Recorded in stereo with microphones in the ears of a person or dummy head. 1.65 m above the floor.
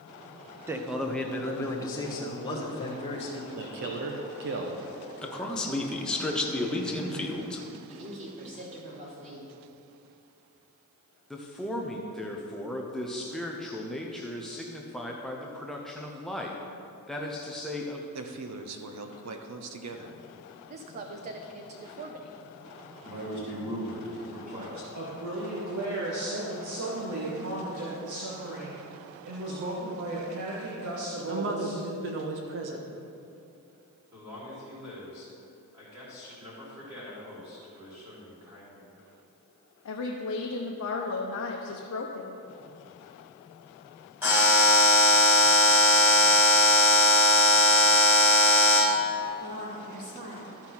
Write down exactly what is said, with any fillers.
Dick, although he had been unwilling to say so, was in fact very simply killer, kill. Across Levy stretched the Elysian fields. The forming, therefore, of this spiritual nature is signified by the production of light. That is to say, of their feelers were held quite close together. This club was dedicated to deformity. I was bewildered, perplexed. A brilliant glare ascended suddenly upon the dead submarine, and was welcomed by a panicky gust of the mothers had been always present. So long as he lives, I guess should never forget a host who has shown him kindness. Every blade in the Barlow knives is broken.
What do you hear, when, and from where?
0.7 s a man speaking: 15° right (ahead or behind), 0.6 m; by 3.4 s 25° left (ahead or behind), 1.8 m
3.5 s a man speaking: 60° right (ahead or behind), 0.8 m
5.2 s a man speaking: 5° left (ahead or behind), 1.2 m
7.9 s a woman speaking: 35° right (ahead or behind), 3.5 m
11.3 s a man speaking: centre (ahead or behind), 0.6 m
18.1 s a man speaking: 80° right, 0.9 m
20.7 s a woman speaking: 45° right (ahead or behind), 0.9 m
23.0 s a man speaking: 45° right (ahead or behind), 3 m
24.9 s a woman speaking: 75° right (ahead or behind), 1.4 m
31.3 s a woman speaking: 60° right (ahead or behind), 1.0 m
34.1 s a man speaking: 30° right (ahead or behind), 3 m
39.9 s a woman speaking: 80° left, 0.9 m
44.2 s a buzzer: 10° right (ahead or behind), 2.5 m
49.4 s a woman speaking: 55° right (ahead or behind), 1.9 m